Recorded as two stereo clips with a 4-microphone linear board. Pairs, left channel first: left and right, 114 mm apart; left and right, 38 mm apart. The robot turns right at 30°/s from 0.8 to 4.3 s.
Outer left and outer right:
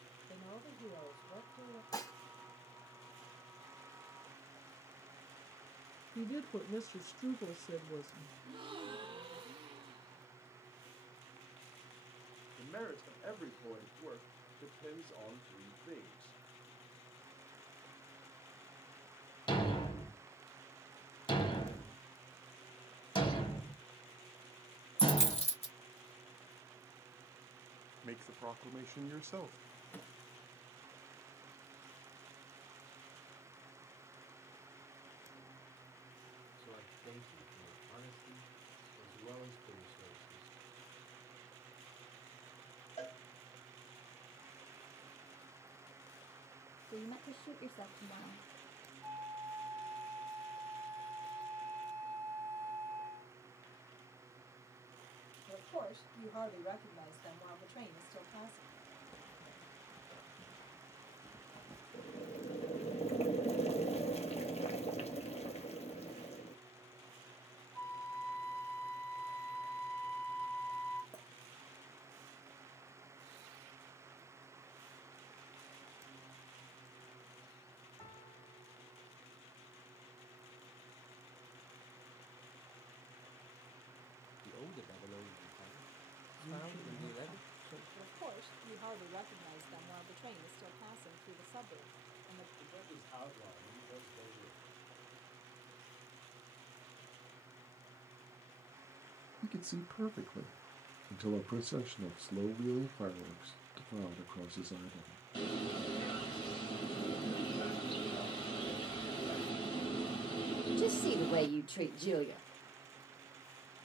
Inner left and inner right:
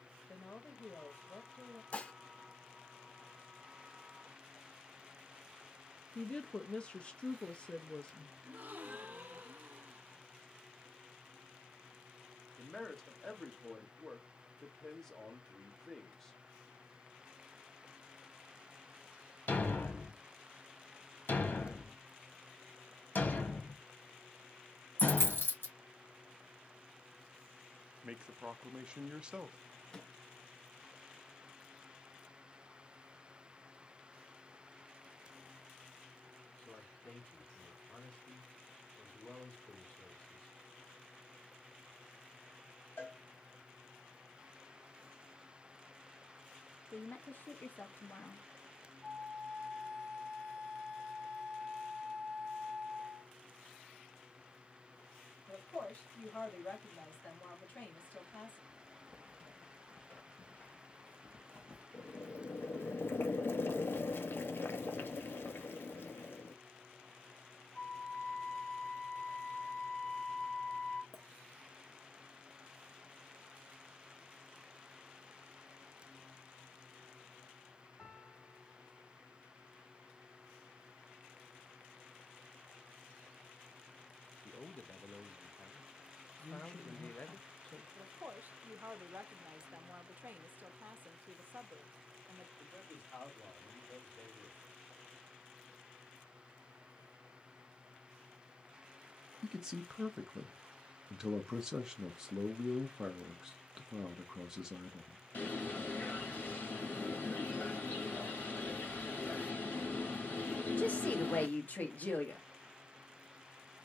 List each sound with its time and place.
0.3 s a woman speaking: 115° left, 0.8 m; by 1.8 s 145° left, 0.8 m
1.9 s dishes clattering: 35° left (ahead or behind), 0.6 m; by 2.1 s 25° left (ahead or behind), 0.6 m
6.2 s a woman speaking: 30° left (ahead or behind), 0.5 m
8.4 s a gasp: 45° right (ahead or behind), 0.5 m
12.6 s a man speaking: 10° left (ahead or behind), 0.9 m
19.5 s a thud: 45° left (ahead or behind), 1.0 m
25.0 s a dropped coin: 65° left (ahead or behind), 1.6 m
28.0 s a man speaking: 25° right (ahead or behind), 0.5 m
29.9 s a microwave: 20° left (ahead or behind), 0.5 m
36.6 s a man speaking: 30° left (ahead or behind), 2.0 m
43.0 s a cowbell: 75° left (ahead or behind), 1.4 m
46.9 s a woman speaking: 50° left (ahead or behind), 0.7 m
49.0 s a flute: 5° left (ahead or behind), 1.8 m
55.5 s a woman speaking: 40° left (ahead or behind), 2 m
58.7 s footsteps: 5° left (ahead or behind), 1.1 m; by 62.7 s 40° left (ahead or behind), 2.0 m
61.9 s boiling: 70° left (ahead or behind), 0.6 m
67.8 s a flute: 20° left (ahead or behind), 1.0 m
71.1 s a clink: 5° left (ahead or behind), 0.6 m
78.0 s a piano: 30° left (ahead or behind), 1.8 m
84.4 s a man speaking: 40° left (ahead or behind), 0.6 m
86.4 s a man speaking: 20° left (ahead or behind), 0.7 m
88.0 s a woman speaking: 50° right (ahead or behind), 0.6 m
92.6 s a man speaking: 50° left (ahead or behind), 2 m
99.4 s a man speaking: 10° right (ahead or behind), 0.5 m
105.3 s a bird: 45° left (ahead or behind), 2 m
110.8 s a woman speaking: 45° left (ahead or behind), 1.3 m